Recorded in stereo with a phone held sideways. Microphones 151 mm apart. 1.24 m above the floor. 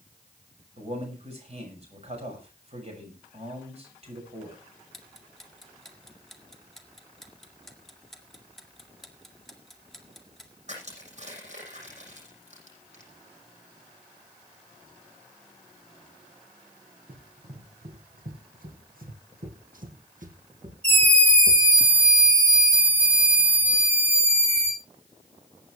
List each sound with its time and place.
0.8 s a man speaking: 45° right (ahead or behind), 6.5 m
4.9 s ticking: centre (ahead or behind), 1.9 m
10.7 s crushing: 50° right (ahead or behind), 9.5 m
17.1 s running footsteps: 65° right (ahead or behind), 5 m; by 21.8 s 35° right (ahead or behind), 3.5 m
20.8 s a scream: 40° right (ahead or behind), 7 m